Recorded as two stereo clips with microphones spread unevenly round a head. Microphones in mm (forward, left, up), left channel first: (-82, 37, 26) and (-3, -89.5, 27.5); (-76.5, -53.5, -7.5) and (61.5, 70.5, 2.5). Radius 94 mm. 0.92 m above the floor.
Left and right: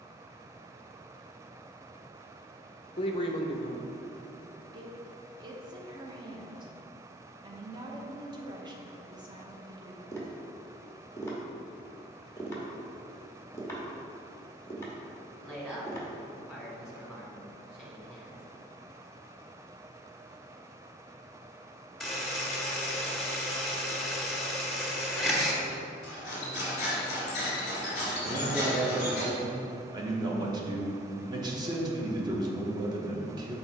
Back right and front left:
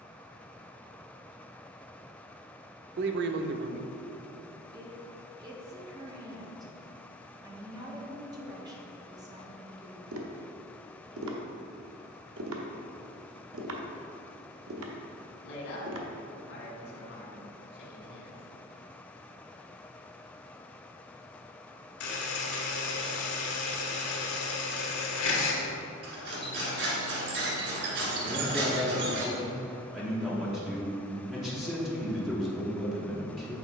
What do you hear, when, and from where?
3.0 s a man speaking: 70° left, 0.5 m
4.7 s a woman speaking: 20° right, 0.8 m
10.1 s tapping: 45° left, 0.8 m
15.4 s a woman speaking: 145° right, 1.6 m
22.0 s a buzzer: 150° right, 1.4 m
26.0 s cutlery clinking: 70° left, 1.6 m
28.2 s a man speaking: 50° right, 0.9 m